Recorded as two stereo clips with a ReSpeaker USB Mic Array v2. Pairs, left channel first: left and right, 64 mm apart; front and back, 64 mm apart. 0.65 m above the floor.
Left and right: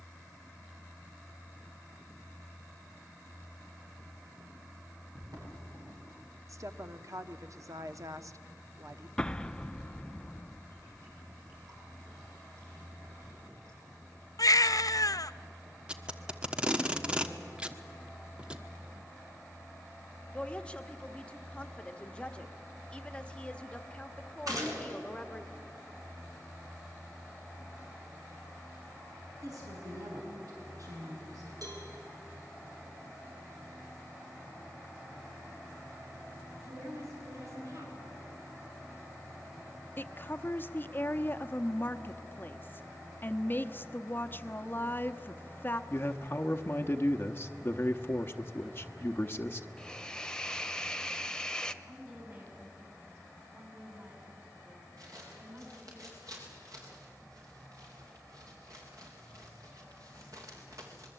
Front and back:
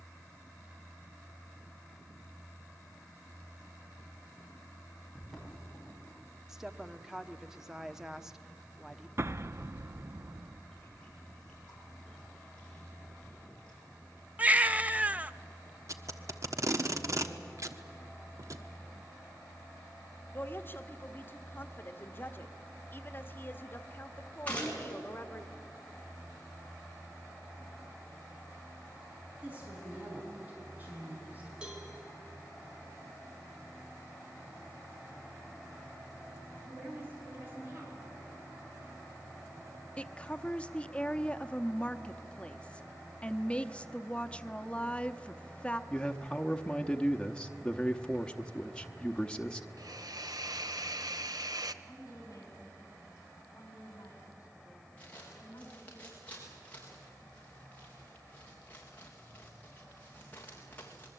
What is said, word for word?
Stepan Arkadyevich's eyes asked, "Why do you..." Nor yet shall people be too confident in judging, even as he is who doth count the corn in the field, or ever... This was the element, Tremendous. Where was Professor Howard? It covers the area of a marketplace and makes the Watcher alive for fat. You have power of mind to do this, the very force with which you persist.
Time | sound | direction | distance
5.1 | footsteps | 95° right | 8.5 m
6.5 | a woman speaking | 100° right | 1.0 m
9.2 | an explosion | 160° left | 0.6 m
10.7 | chewing | 75° right | 8 m
14.4 | a baby crying | 110° left | 0.6 m
15.9 | tape being pulled | 160° right | 1.3 m
20.3 | a woman speaking | 30° left | 1.2 m
24.5 | a gunshot | 65° right | 5.5 m
29.4 | a woman speaking | 115° right | 5.5 m
31.6 | a cowbell | 105° right | 5 m
36.6 | a woman speaking | 125° right | 9 m
40.0 | a woman speaking | 60° left | 0.9 m
45.9 | a man speaking | 70° left | 0.9 m
49.8 | a hiss | 170° left | 0.9 m
51.8 | a woman speaking | 40° right | 6 m
55.0 | footsteps | 65° right | 7.5 m